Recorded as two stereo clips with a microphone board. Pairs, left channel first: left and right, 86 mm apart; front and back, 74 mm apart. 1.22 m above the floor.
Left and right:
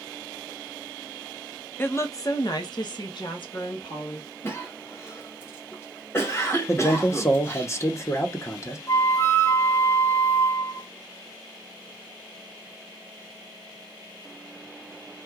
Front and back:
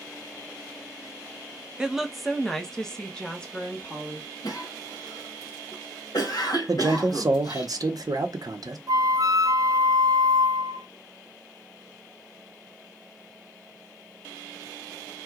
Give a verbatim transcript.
It looks so nice to see Jasper and Polly. The gentle soul had stood throughout the contest.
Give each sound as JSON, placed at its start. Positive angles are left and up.
{"t": 1.8, "sound": "a woman speaking", "azimuth_deg": 115, "distance_m": 0.5}
{"t": 4.4, "sound": "a cough", "azimuth_deg": 30, "distance_m": 1.2}
{"t": 6.7, "sound": "a man speaking", "azimuth_deg": 145, "distance_m": 0.7}
{"t": 8.9, "sound": "a flute", "azimuth_deg": 145, "distance_m": 0.6}